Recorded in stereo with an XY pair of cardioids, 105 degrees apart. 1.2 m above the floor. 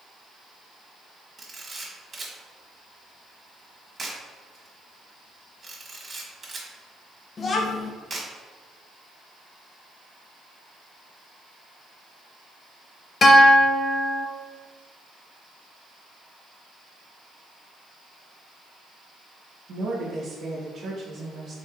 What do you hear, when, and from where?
1.4 s a camera shutter: 35° right, 1.3 m
7.4 s a child speaking: 40° left, 0.7 m
13.2 s a guitar: 40° left, 0.5 m
19.7 s a woman speaking: 60° right, 0.8 m